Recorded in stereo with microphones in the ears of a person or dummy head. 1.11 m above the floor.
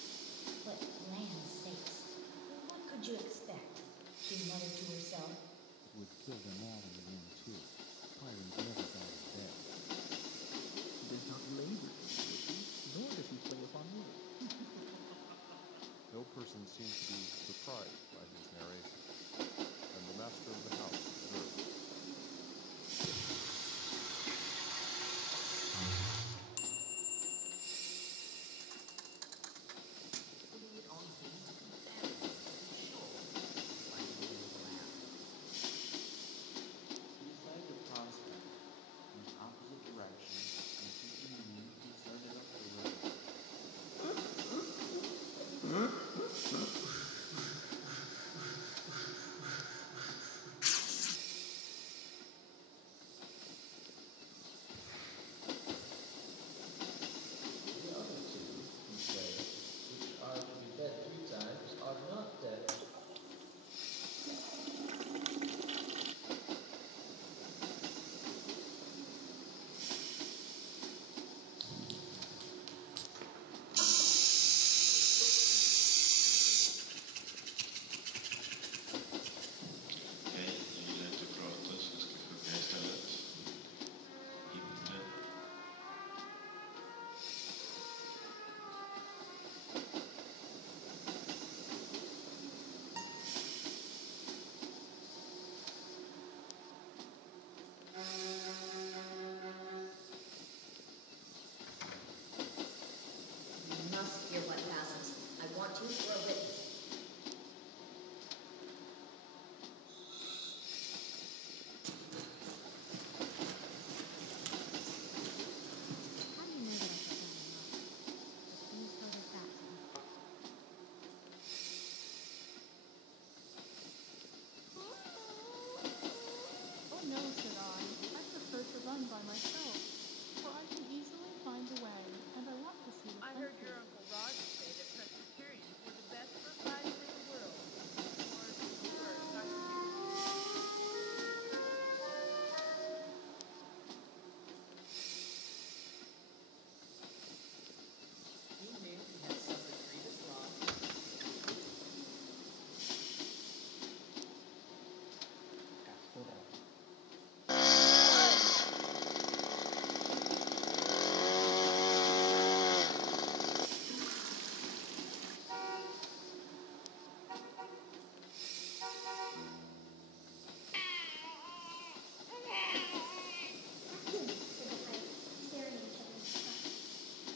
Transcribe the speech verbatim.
But land sakes, what could you expect? She muttered to herself. Would kill them all in the end, too. Firing Blevins out of bed. He does not labor, does he? Nor does he play upon words. No person seemed to be surprised by his narration, and the master of the house observed. Putting it on him to compare with, to be sure, replied the widow with a laugh. Beside the prospect, in the opposite direction, and keeping me, he started up the road. The other two, he said, which are to be fed three times, are not dead. Hej, jag gillar inte att prata så jag ska sjunga istället. Himlen. You must hear what passes. I want you for a witness. How do you know that I felt that in the eyes? But these held her fast and... Oh no, said I. I prefer to run by myself, for I can easily find the way, and I want to see the country. I heard your Uncle Roger say that Presbyterians were the best for fighting in the world. Or the worst, I forget. He knew he had suffered grievous wrong. Casturro. Ahem, said the pirates, staring at each other in surprise.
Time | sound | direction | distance
0.7 | a woman speaking | 35° right (ahead or behind) | 4.5 m
5.8 | a man speaking | 30° left (ahead or behind) | 0.5 m
11.0 | a man speaking | 70° left (ahead or behind) | 0.8 m
14.4 | laughter | 65° right (ahead or behind) | 1.6 m
16.1 | a man speaking | 20° left (ahead or behind) | 0.5 m
23.0 | singing | 5° left (ahead or behind) | 6.5 m
26.3 | a chime | 60° left (ahead or behind) | 0.8 m
28.6 | a thud | 55° right (ahead or behind) | 1.0 m
30.5 | a man speaking | 15° right (ahead or behind) | 3.5 m
37.2 | a man speaking | 40° left (ahead or behind) | 2.5 m
44.0 | laughter | 35° left (ahead or behind) | 1.6 m
46.8 | breathing | 20° right (ahead or behind) | 4.5 m
50.6 | tearing paper | 75° left (ahead or behind) | 0.9 m
54.7 | writing | 20° left (ahead or behind) | 7 m
57.7 | a man speaking | 35° right (ahead or behind) | 4.5 m
62.7 | a toilet flushing | 25° right (ahead or behind) | 0.5 m
71.6 | running footsteps | 30° right (ahead or behind) | 2.5 m
73.2 | a running tap | 60° right (ahead or behind) | 3.5 m
76.8 | scissors | 55° right (ahead or behind) | 5.5 m
79.6 | singing | 50° right (ahead or behind) | 5 m
84.0 | a trumpet | 45° left (ahead or behind) | 7 m
93.0 | a guitar | 20° right (ahead or behind) | 2 m
97.9 | a violin | 35° right (ahead or behind) | 4 m
101.6 | a rattle | 60° left (ahead or behind) | 1.6 m
103.6 | a woman speaking | 55° right (ahead or behind) | 5 m
109.9 | a hiss | 20° right (ahead or behind) | 4 m
111.8 | a rattle | 75° right (ahead or behind) | 4 m
116.4 | a woman speaking | 75° left (ahead or behind) | 0.8 m
119.9 | a thud | 25° left (ahead or behind) | 2.5 m
124.8 | a squeak | 15° left (ahead or behind) | 2.5 m
126.9 | a woman speaking | 20° right (ahead or behind) | 1.6 m
133.2 | a woman speaking | 15° left (ahead or behind) | 1.6 m
138.9 | a flute | 85° left | 4 m
148.6 | a man speaking | 15° right (ahead or behind) | 3.5 m
150.7 | a squeak | 80° right | 0.8 m
155.8 | a man speaking | 5° right (ahead or behind) | 1.2 m
157.5 | a drill | 20° left (ahead or behind) | 0.5 m
163.8 | a toilet flushing | 70° right (ahead or behind) | 1.9 m
165.5 | a car horn | 20° right (ahead or behind) | 5 m
169.3 | a guitar | 80° right | 4 m
170.7 | a baby crying | 10° left (ahead or behind) | 2.5 m
173.9 | a woman speaking | 10° right (ahead or behind) | 3 m